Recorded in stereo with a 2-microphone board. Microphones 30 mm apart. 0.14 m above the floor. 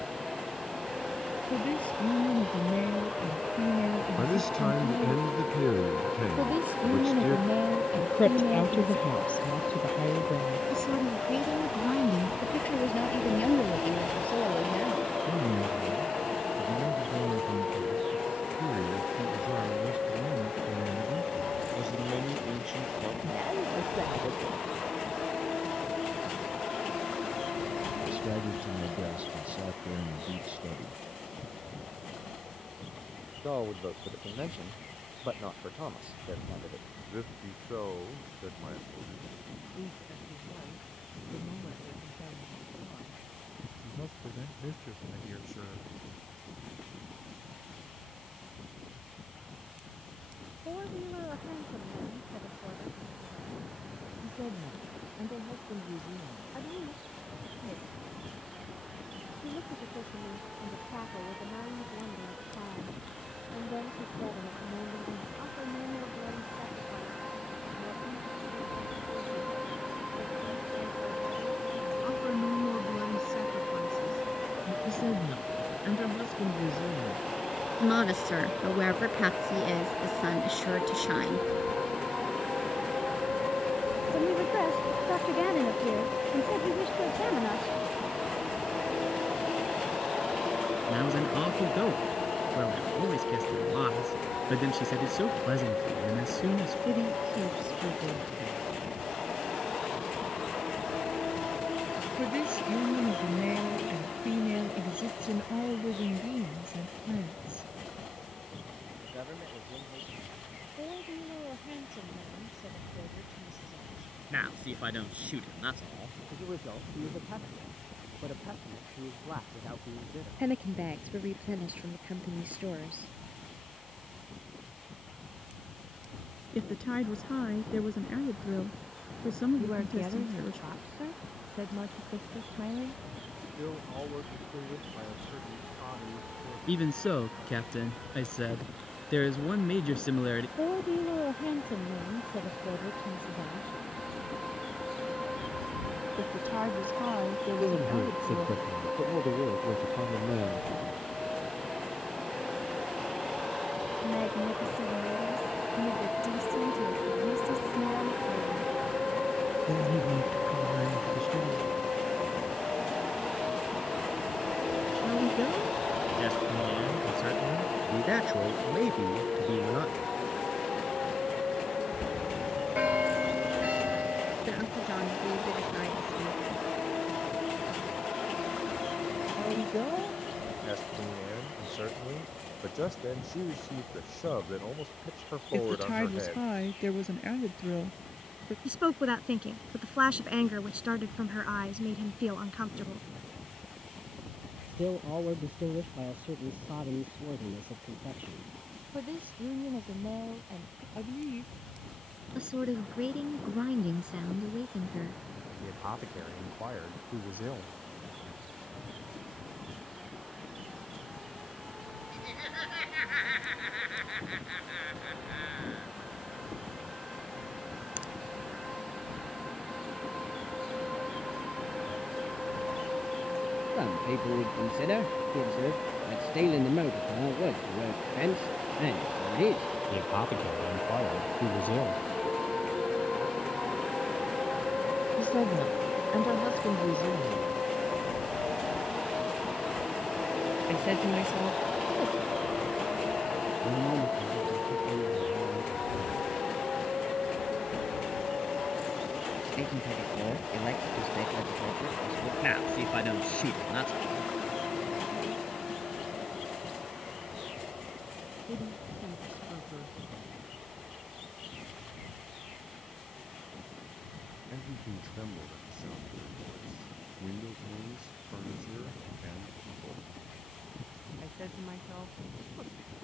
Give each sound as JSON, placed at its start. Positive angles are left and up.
{"t": 1.5, "sound": "a woman speaking", "side_deg": 50}
{"t": 4.2, "sound": "a man speaking", "side_deg": 15}
{"t": 6.4, "sound": "a woman speaking", "side_deg": -60}
{"t": 8.0, "sound": "a woman speaking", "side_deg": 50}
{"t": 10.7, "sound": "a woman speaking", "side_deg": 20}
{"t": 12.4, "sound": "a woman speaking", "side_deg": 55}
{"t": 15.3, "sound": "a man speaking", "side_deg": -45}
{"t": 21.8, "sound": "a man speaking", "side_deg": -20}
{"t": 23.2, "sound": "a woman speaking", "side_deg": -55}
{"t": 28.0, "sound": "a man speaking", "side_deg": -50}
{"t": 33.4, "sound": "a man speaking", "side_deg": -40}
{"t": 37.0, "sound": "a man speaking", "side_deg": -75}
{"t": 39.7, "sound": "a woman speaking", "side_deg": 70}
{"t": 43.8, "sound": "a man speaking", "side_deg": 0}
{"t": 50.6, "sound": "a woman speaking", "side_deg": -50}
{"t": 54.2, "sound": "a woman speaking", "side_deg": -45}
{"t": 56.5, "sound": "a woman speaking", "side_deg": 50}
{"t": 59.4, "sound": "a woman speaking", "side_deg": 50}
{"t": 65.4, "sound": "a woman speaking", "side_deg": -60}
{"t": 72.0, "sound": "a woman speaking", "side_deg": 20}
{"t": 74.8, "sound": "a woman speaking", "side_deg": 25}
{"t": 77.8, "sound": "a woman speaking", "side_deg": -5}
{"t": 84.1, "sound": "a woman speaking", "side_deg": 15}
{"t": 90.9, "sound": "a man speaking", "side_deg": -5}
{"t": 96.8, "sound": "a woman speaking", "side_deg": -35}
{"t": 102.2, "sound": "a woman speaking", "side_deg": -35}
{"t": 109.0, "sound": "a man speaking", "side_deg": -85}
{"t": 110.8, "sound": "a woman speaking", "side_deg": -10}
{"t": 114.3, "sound": "a man speaking", "side_deg": -45}
{"t": 116.3, "sound": "a man speaking", "side_deg": -85}
{"t": 120.4, "sound": "a woman speaking", "side_deg": -55}
{"t": 126.5, "sound": "a woman speaking", "side_deg": 30}
{"t": 129.6, "sound": "a woman speaking", "side_deg": -75}
{"t": 133.4, "sound": "a man speaking", "side_deg": -70}
{"t": 136.7, "sound": "a man speaking", "side_deg": 30}
{"t": 140.6, "sound": "a woman speaking", "side_deg": 60}
{"t": 146.2, "sound": "a woman speaking", "side_deg": -70}
{"t": 147.6, "sound": "a man speaking", "side_deg": -40}
{"t": 154.0, "sound": "a woman speaking", "side_deg": 0}
{"t": 159.7, "sound": "a man speaking", "side_deg": 20}
{"t": 164.9, "sound": "a man speaking", "side_deg": 20}
{"t": 167.8, "sound": "a man speaking", "side_deg": -20}
{"t": 171.9, "sound": "a bell", "side_deg": -55}
{"t": 174.5, "sound": "a woman speaking", "side_deg": -5}
{"t": 179.3, "sound": "a man speaking", "side_deg": 0}
{"t": 185.5, "sound": "a woman speaking", "side_deg": 25}
{"t": 188.7, "sound": "a woman speaking", "side_deg": -40}
{"t": 194.7, "sound": "a man speaking", "side_deg": -55}
{"t": 198.9, "sound": "a woman speaking", "side_deg": -65}
{"t": 200.9, "sound": "a woman speaking", "side_deg": 55}
{"t": 202.3, "sound": "a woman speaking", "side_deg": -35}
{"t": 205.6, "sound": "a man speaking", "side_deg": -70}
{"t": 212.1, "sound": "laughter", "side_deg": -15}
{"t": 218.0, "sound": "a finger snap", "side_deg": -40}
{"t": 223.8, "sound": "a man speaking", "side_deg": -40}
{"t": 229.9, "sound": "a man speaking", "side_deg": 65}
{"t": 235.2, "sound": "a woman speaking", "side_deg": 55}
{"t": 240.7, "sound": "a woman speaking", "side_deg": -35}
{"t": 243.6, "sound": "a man speaking", "side_deg": 55}
{"t": 249.6, "sound": "a man speaking", "side_deg": 45}
{"t": 252.4, "sound": "a man speaking", "side_deg": 40}
{"t": 258.5, "sound": "a woman speaking", "side_deg": -75}
{"t": 264.5, "sound": "a man speaking", "side_deg": -30}
{"t": 271.2, "sound": "a woman speaking", "side_deg": -45}